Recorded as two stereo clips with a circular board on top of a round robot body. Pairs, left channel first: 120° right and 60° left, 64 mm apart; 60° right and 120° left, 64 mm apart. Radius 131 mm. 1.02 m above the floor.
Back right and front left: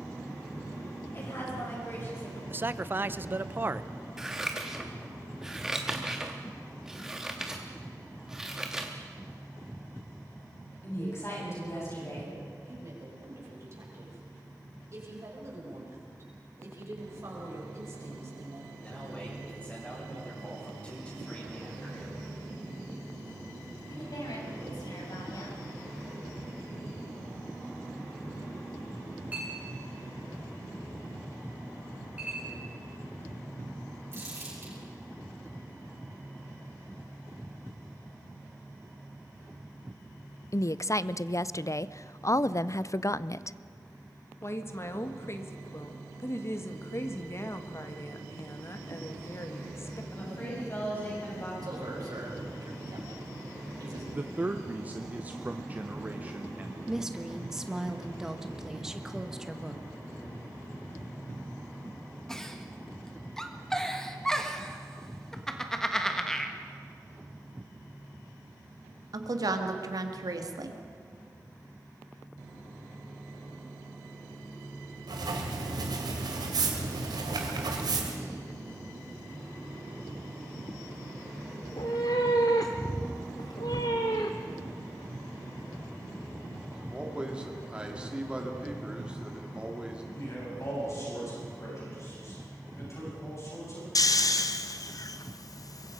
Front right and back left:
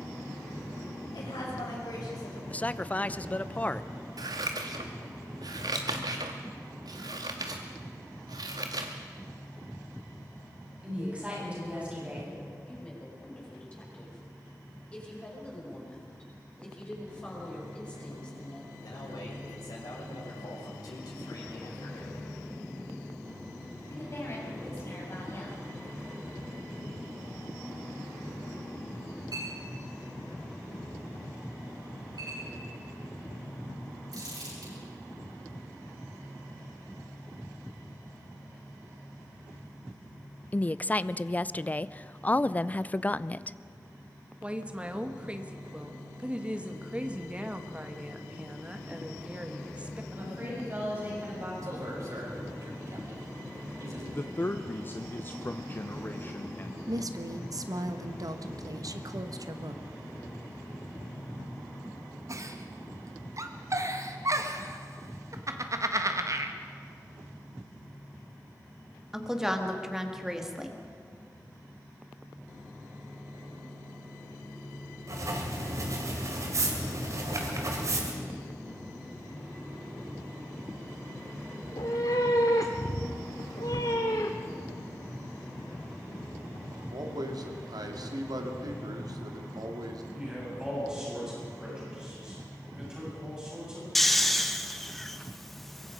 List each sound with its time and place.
1.1 s a woman speaking: 70° right, 6.5 m
2.5 s a man speaking: 5° left, 0.8 m
4.2 s scissors: 140° left, 0.5 m
10.8 s a woman speaking: 170° right, 9 m
12.7 s a woman speaking: 10° left, 5.5 m
18.8 s a man speaking: 50° right, 7 m
23.9 s a woman speaking: 110° right, 7 m
29.3 s a clink: 130° left, 9 m
34.1 s crumpling: 115° left, 10 m
40.5 s a woman speaking: 120° right, 0.6 m
44.4 s a woman speaking: 170° right, 1.6 m
50.1 s a woman speaking: straight behind, 6.5 m
51.6 s a man speaking: 80° left, 6.5 m
54.1 s a man speaking: 5° right, 0.9 m
56.9 s a woman speaking: 140° left, 1.3 m
62.3 s a giggle: 155° left, 1.4 m
69.1 s a woman speaking: 35° left, 1.8 m
75.1 s writing: 75° left, 2 m
81.6 s a cat meowing: 95° right, 0.8 m
86.7 s a man speaking: 135° left, 2.5 m
90.1 s a man speaking: 160° right, 8.5 m
94.0 s snoring: 150° right, 0.9 m